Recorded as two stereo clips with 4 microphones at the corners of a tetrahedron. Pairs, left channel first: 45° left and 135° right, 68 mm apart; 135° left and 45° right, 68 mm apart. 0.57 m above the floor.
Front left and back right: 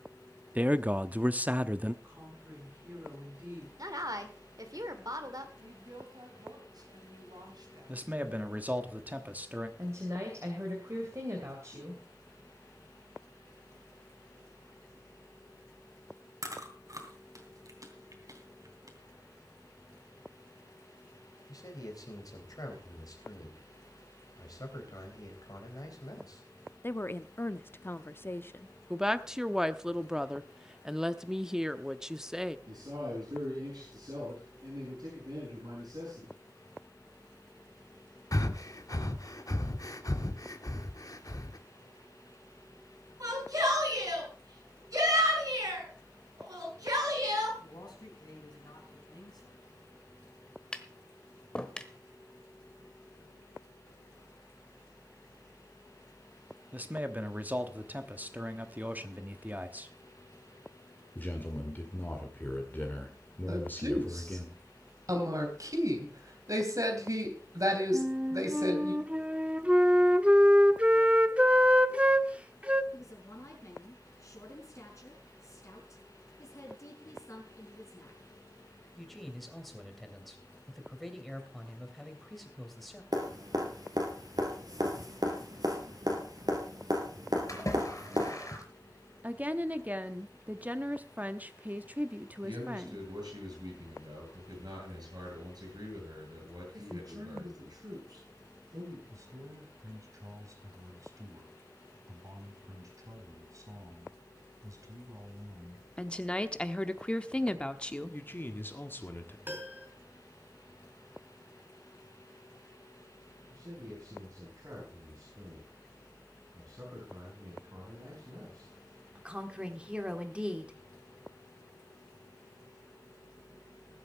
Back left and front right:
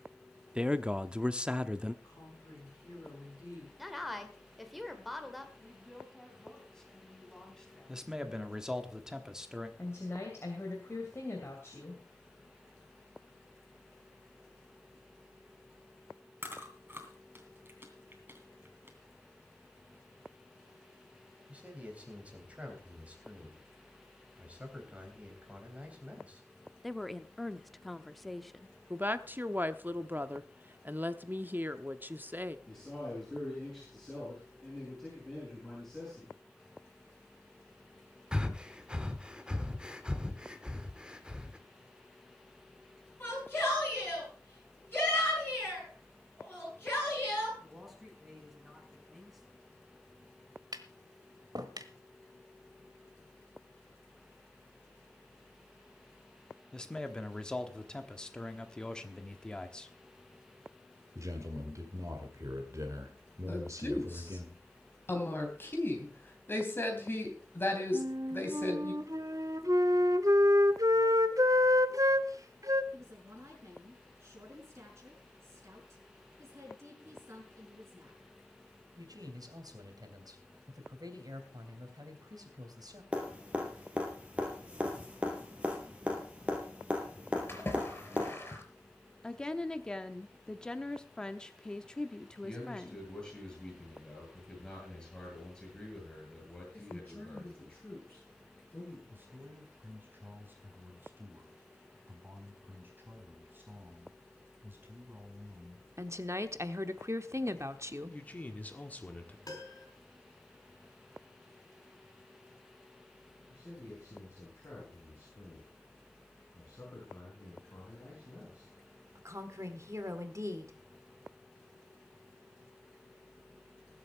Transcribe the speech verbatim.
Their gods were sadder than conquering hero indeed. Not I. If you were bottled up. We built our boats and we launched them. This may have been a result of the tempest during. And tonight I heard a queer thing about you. He said he had seen some trout in the stream. By supper time he had caught a nice mess. They were in earnest conversation. Go back to your wife, little brother, and let me hear what you say. He saw I was very anxious to sell it, and they would take advantage of my necessity. We'll kill you! Get out of here! We'll kill you! The Wall Street name is not the things. This may have been a result of the tempest stirring up the ocean beneath the ice. The gentleman did not appear at dinner, nor was he ever again. A marquis. They said he, that is, they said he... He was a one-eyed man, short in stature, stout, his head deeply sunk into his neck. Eugene is also in attendance, with a pervading air upon him of having presupposed the circle. Again and again, the generous French pays tribute to his friend. He understood what she was weeping about, and could not in his heart at once agree with her that what he had regarded with the troops. The story of Prince Charles Edward Stuart, the bonny Prince Charlie song, was too well known. And tonight I heard a queer thing about you. Eugene is also in it. He said he had seen some trout in the stream. At supper time he had caught a nice mess. Conquering hero indeed.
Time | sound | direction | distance
0.6 | a man speaking | 100° right | 0.6 m
2.0 | a woman speaking | 170° left | 7.5 m
3.8 | a woman speaking | 130° right | 2 m
5.6 | a woman speaking | 140° right | 4 m
7.9 | a man speaking | 110° right | 1.2 m
9.8 | a woman speaking | 175° right | 2.5 m
16.4 | chewing | 100° right | 2.5 m
21.5 | a man speaking | 25° left | 4 m
26.8 | a woman speaking | 50° left | 0.6 m
28.9 | a woman speaking | 60° right | 0.7 m
32.7 | a man speaking | 140° right | 6 m
38.3 | breathing | 30° left | 1.0 m
43.2 | a shout | 165° right | 9 m
47.6 | a man speaking | 45° left | 6 m
50.7 | tapping | 30° right | 1.2 m
56.7 | a man speaking | 160° right | 1.1 m
61.1 | a man speaking | 15° right | 2.0 m
63.5 | a woman speaking | 165° right | 3.5 m
67.9 | a flute | 65° right | 0.6 m
72.9 | a woman speaking | 5° left | 5.5 m
79.0 | a man speaking | 45° right | 3 m
83.1 | dripping | 115° right | 2.5 m
87.5 | a splash | 80° left | 4.5 m
89.2 | a woman speaking | 160° right | 0.7 m
92.4 | a man speaking | 145° right | 9.5 m
96.7 | a man speaking | 160° right | 10 m
99.1 | a man speaking | 100° right | 4 m
106.0 | a woman speaking | 25° right | 1.0 m
108.1 | a man speaking | 85° left | 1.5 m
109.5 | a piano | 165° left | 3 m
113.5 | a man speaking | 175° right | 6 m
119.2 | a woman speaking | 65° right | 1.9 m